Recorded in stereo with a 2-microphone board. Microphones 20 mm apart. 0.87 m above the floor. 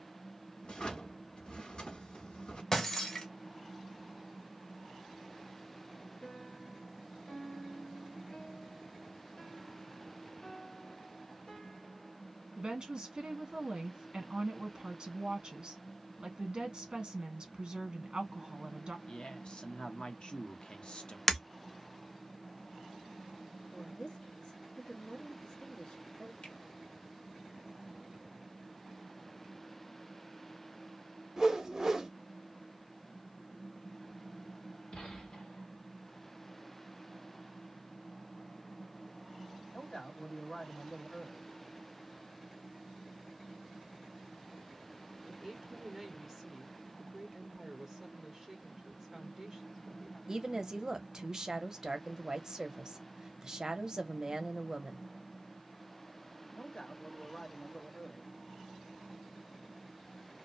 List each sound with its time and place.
0.6 s a drawer: 50° left (ahead or behind), 0.8 m
2.7 s breaking glass: 30° left (ahead or behind), 1.0 m
6.2 s a piano: 55° left (ahead or behind), 1.2 m
12.6 s a woman speaking: 50° right (ahead or behind), 1.1 m
19.1 s a woman speaking: 50° left (ahead or behind), 0.7 m
21.3 s breaking glass: 15° left (ahead or behind), 0.7 m
23.7 s a woman speaking: 50° left (ahead or behind), 1.2 m
26.4 s a finger snap: 70° left (ahead or behind), 1.3 m
31.4 s a whoosh: 25° right (ahead or behind), 0.7 m
34.9 s a gunshot: 45° left (ahead or behind), 1.3 m
39.7 s a man speaking: 50° left (ahead or behind), 1.6 m
45.3 s a woman speaking: 5° right (ahead or behind), 0.8 m
50.3 s a woman speaking: 30° right (ahead or behind), 0.7 m
56.5 s a man speaking: 45° left (ahead or behind), 0.9 m